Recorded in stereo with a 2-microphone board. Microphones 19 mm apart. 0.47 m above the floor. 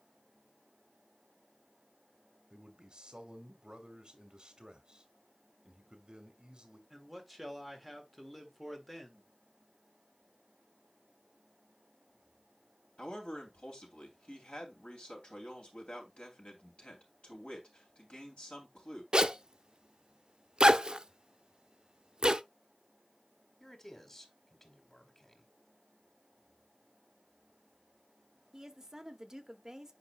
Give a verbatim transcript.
They would be sullen brothers in distress, and he could then easily... And what shall I have to live for then? However impulsively, he hadn't raised up Troyon's without definite intent, to wit, to gain some clue. Here it is, continued Barbicane. He is the son of the Duke of Bay's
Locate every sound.
2.5 s a man speaking: 40° right (ahead or behind), 1.2 m
6.9 s a man speaking: 5° left (ahead or behind), 1.5 m
13.0 s a man speaking: 70° left (ahead or behind), 3 m
19.1 s a zipper: 45° right (ahead or behind), 0.5 m
23.6 s a man speaking: 25° left (ahead or behind), 1.9 m
28.5 s a woman speaking: 25° right (ahead or behind), 1.1 m